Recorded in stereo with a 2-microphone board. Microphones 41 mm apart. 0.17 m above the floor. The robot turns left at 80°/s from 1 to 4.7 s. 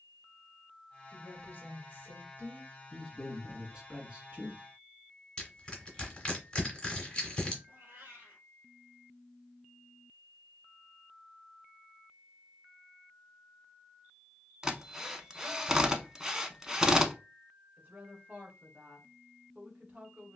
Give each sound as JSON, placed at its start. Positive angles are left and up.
{"t": 1.1, "sound": "a woman speaking", "azimuth_deg": 130, "distance_m": 2.5}
{"t": 2.9, "sound": "a man speaking", "azimuth_deg": 35, "distance_m": 1.2}
{"t": 5.4, "sound": "crushing", "side_deg": 20, "distance_m": 1.5}
{"t": 7.7, "sound": "a cat meowing", "side_deg": -60, "distance_m": 1.6}
{"t": 14.6, "sound": "a drill", "side_deg": -15, "distance_m": 0.5}
{"t": 17.8, "sound": "a woman speaking", "side_deg": -35, "distance_m": 1.8}